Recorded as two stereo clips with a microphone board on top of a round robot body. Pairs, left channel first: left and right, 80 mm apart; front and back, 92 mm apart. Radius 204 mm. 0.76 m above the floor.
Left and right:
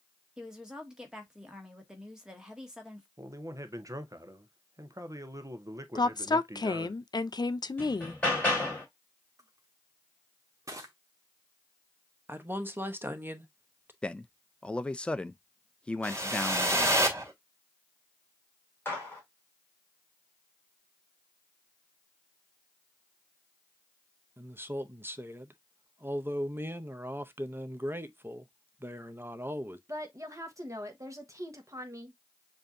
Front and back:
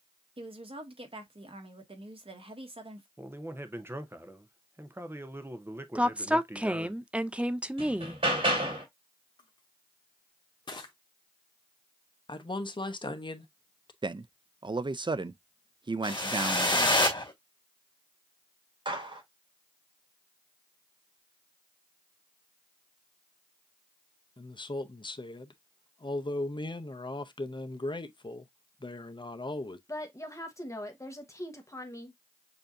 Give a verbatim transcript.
He was resolved to get back to the army with the news that a heavy southern... Only one had been drunk out of, and probably a little of the liquid had been emptied out. Klopstock came and came to me. Add one sliced onion. Then, all of a sudden, he went down. And the Sultan said, although men are often ungrateful, they are not always. But you'll have to know it. There's a taint upon me.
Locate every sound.
0.4 s a woman speaking: 170° right, 1.7 m
3.2 s a man speaking: 125° right, 0.9 m
6.0 s a woman speaking: 105° left, 0.7 m
7.8 s hammering: 165° left, 4 m
9.4 s crushing: 40° right, 0.9 m
12.3 s a woman speaking: 30° right, 1.1 m
14.0 s a man speaking: 165° left, 0.5 m
16.0 s a whoosh: 35° right, 2 m
18.9 s a gunshot: 155° left, 3.5 m
24.4 s a man speaking: 30° right, 0.8 m
29.9 s a woman speaking: 50° right, 1.3 m